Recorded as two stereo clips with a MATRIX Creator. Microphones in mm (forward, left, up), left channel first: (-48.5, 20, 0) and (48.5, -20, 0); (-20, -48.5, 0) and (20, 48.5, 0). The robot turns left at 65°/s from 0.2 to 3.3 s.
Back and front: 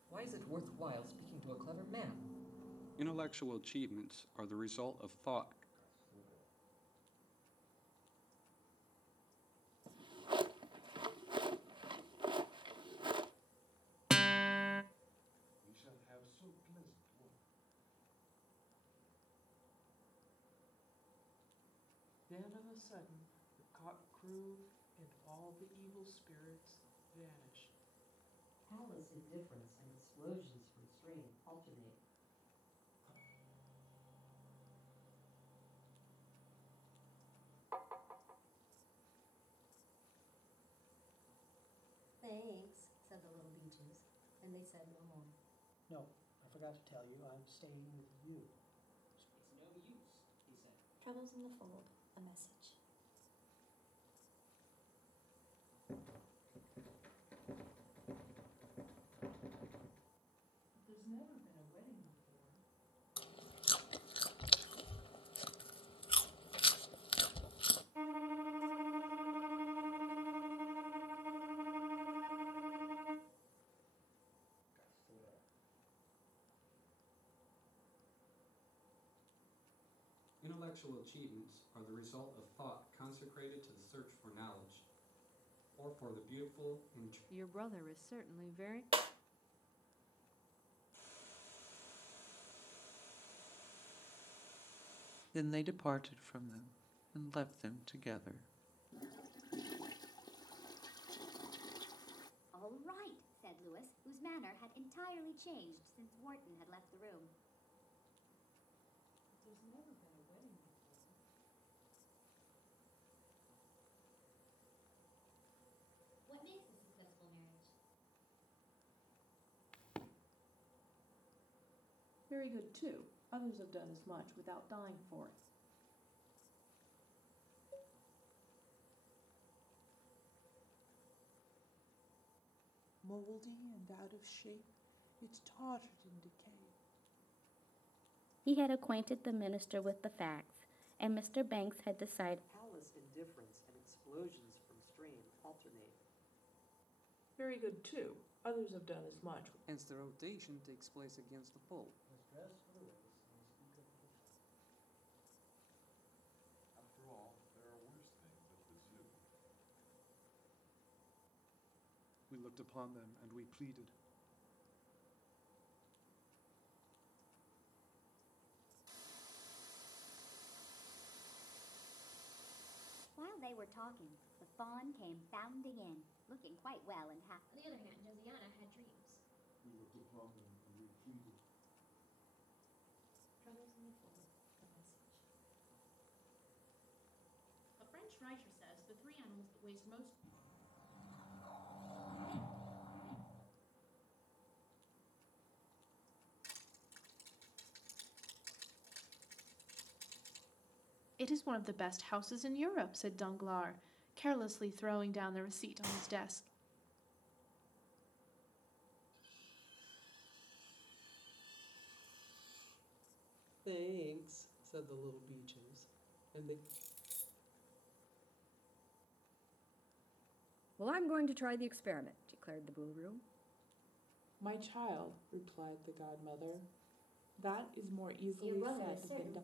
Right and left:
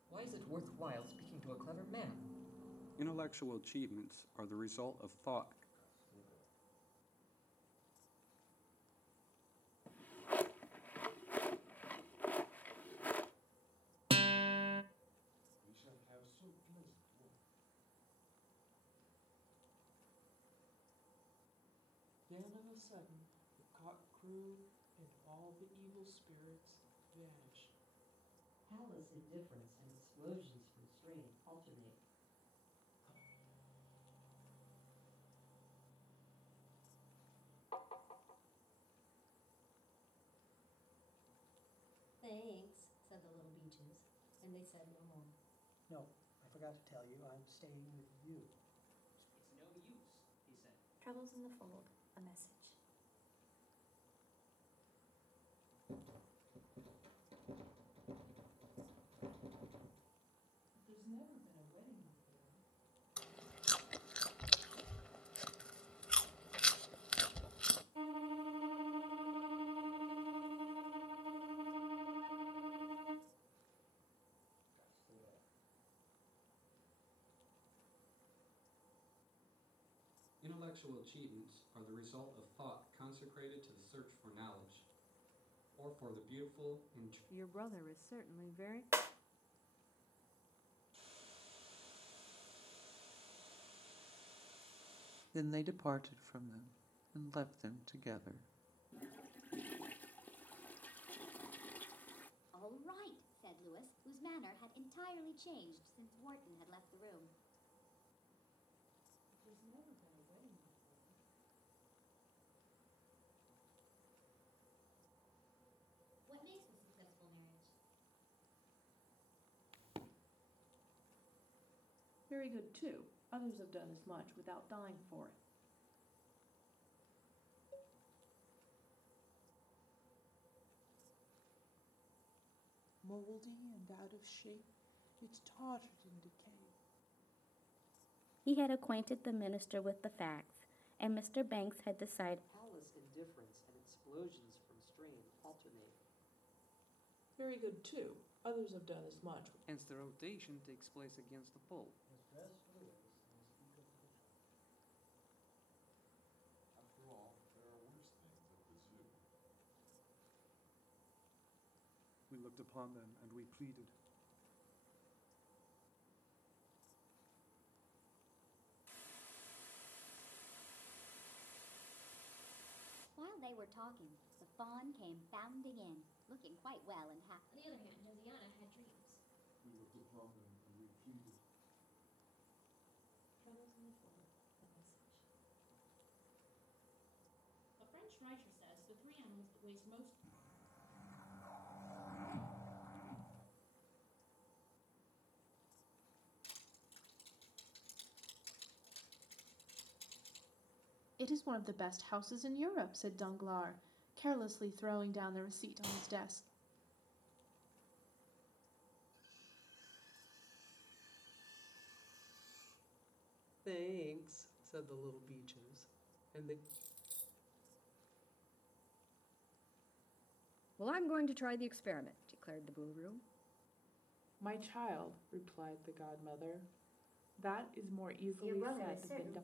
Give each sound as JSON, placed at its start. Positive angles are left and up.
{"t": 0.1, "sound": "a man speaking", "azimuth_deg": 45, "distance_m": 2.5}
{"t": 3.0, "sound": "a man speaking", "azimuth_deg": -110, "distance_m": 0.6}
{"t": 5.7, "sound": "a man speaking", "azimuth_deg": -60, "distance_m": 8.0}
{"t": 9.9, "sound": "a drawer", "azimuth_deg": -40, "distance_m": 0.5}
{"t": 14.1, "sound": "a guitar", "azimuth_deg": 60, "distance_m": 0.6}
{"t": 15.6, "sound": "a man speaking", "azimuth_deg": 55, "distance_m": 4.5}
{"t": 22.3, "sound": "a woman speaking", "azimuth_deg": 80, "distance_m": 3.5}
{"t": 28.7, "sound": "a man speaking", "azimuth_deg": 90, "distance_m": 6.5}
{"t": 33.0, "sound": "a microwave", "azimuth_deg": -65, "distance_m": 6.0}
{"t": 37.7, "sound": "tapping", "azimuth_deg": -95, "distance_m": 0.6}
{"t": 42.2, "sound": "a woman speaking", "azimuth_deg": -80, "distance_m": 4.0}
{"t": 45.9, "sound": "a man speaking", "azimuth_deg": -165, "distance_m": 3.0}
{"t": 49.4, "sound": "a man speaking", "azimuth_deg": -25, "distance_m": 4.0}
{"t": 51.0, "sound": "a woman speaking", "azimuth_deg": 0, "distance_m": 2.5}
{"t": 55.9, "sound": "a rattle", "azimuth_deg": 80, "distance_m": 3.0}
{"t": 60.8, "sound": "a woman speaking", "azimuth_deg": 95, "distance_m": 7.5}
{"t": 63.2, "sound": "chewing", "azimuth_deg": 170, "distance_m": 0.5}
{"t": 68.0, "sound": "a violin", "azimuth_deg": 45, "distance_m": 0.7}
{"t": 74.8, "sound": "a man speaking", "azimuth_deg": 90, "distance_m": 9.0}
{"t": 80.4, "sound": "a man speaking", "azimuth_deg": 105, "distance_m": 6.0}
{"t": 87.3, "sound": "a woman speaking", "azimuth_deg": -120, "distance_m": 0.6}
{"t": 88.9, "sound": "breaking glass", "azimuth_deg": 5, "distance_m": 1.2}
{"t": 90.9, "sound": "a hiss", "azimuth_deg": 90, "distance_m": 5.5}
{"t": 95.3, "sound": "a woman speaking", "azimuth_deg": 70, "distance_m": 0.7}
{"t": 98.9, "sound": "a toilet flushing", "azimuth_deg": 180, "distance_m": 0.6}
{"t": 102.5, "sound": "a woman speaking", "azimuth_deg": -145, "distance_m": 1.8}
{"t": 109.3, "sound": "a woman speaking", "azimuth_deg": 105, "distance_m": 9.5}
{"t": 116.3, "sound": "a woman speaking", "azimuth_deg": 115, "distance_m": 9.5}
{"t": 119.7, "sound": "a crack", "azimuth_deg": 80, "distance_m": 1.3}
{"t": 122.3, "sound": "a woman speaking", "azimuth_deg": 5, "distance_m": 1.3}
{"t": 127.7, "sound": "a cowbell", "azimuth_deg": -150, "distance_m": 2.0}
{"t": 133.0, "sound": "a woman speaking", "azimuth_deg": -155, "distance_m": 0.9}
{"t": 138.5, "sound": "a woman speaking", "azimuth_deg": -70, "distance_m": 0.5}
{"t": 142.5, "sound": "a man speaking", "azimuth_deg": -145, "distance_m": 2.0}
{"t": 147.4, "sound": "a woman speaking", "azimuth_deg": 90, "distance_m": 1.8}
{"t": 149.7, "sound": "a man speaking", "azimuth_deg": -45, "distance_m": 0.8}
{"t": 152.1, "sound": "a man speaking", "azimuth_deg": -85, "distance_m": 2.5}
{"t": 156.8, "sound": "a man speaking", "azimuth_deg": 85, "distance_m": 3.5}
{"t": 162.3, "sound": "a man speaking", "azimuth_deg": 50, "distance_m": 0.8}
{"t": 168.9, "sound": "a hiss", "azimuth_deg": -50, "distance_m": 1.3}
{"t": 173.2, "sound": "a woman speaking", "azimuth_deg": 100, "distance_m": 0.9}
{"t": 177.5, "sound": "a woman speaking", "azimuth_deg": -75, "distance_m": 7.0}
{"t": 179.6, "sound": "a man speaking", "azimuth_deg": 110, "distance_m": 9.5}
{"t": 183.4, "sound": "a woman speaking", "azimuth_deg": -95, "distance_m": 6.0}
{"t": 187.8, "sound": "a woman speaking", "azimuth_deg": 70, "distance_m": 7.0}
{"t": 190.2, "sound": "a whoosh", "azimuth_deg": -175, "distance_m": 3.5}
{"t": 196.4, "sound": "crushing", "azimuth_deg": -90, "distance_m": 8.0}
{"t": 201.2, "sound": "a woman speaking", "azimuth_deg": 60, "distance_m": 0.8}
{"t": 205.8, "sound": "a gunshot", "azimuth_deg": 45, "distance_m": 3.0}
{"t": 209.1, "sound": "cutlery clinking", "azimuth_deg": 15, "distance_m": 2.5}
{"t": 213.7, "sound": "a woman speaking", "azimuth_deg": -15, "distance_m": 1.7}
{"t": 216.7, "sound": "keys jangling", "azimuth_deg": 70, "distance_m": 0.8}
{"t": 220.8, "sound": "a woman speaking", "azimuth_deg": -55, "distance_m": 0.6}
{"t": 224.4, "sound": "a woman speaking", "azimuth_deg": -5, "distance_m": 1.4}
{"t": 228.4, "sound": "a woman speaking", "azimuth_deg": 0, "distance_m": 3.0}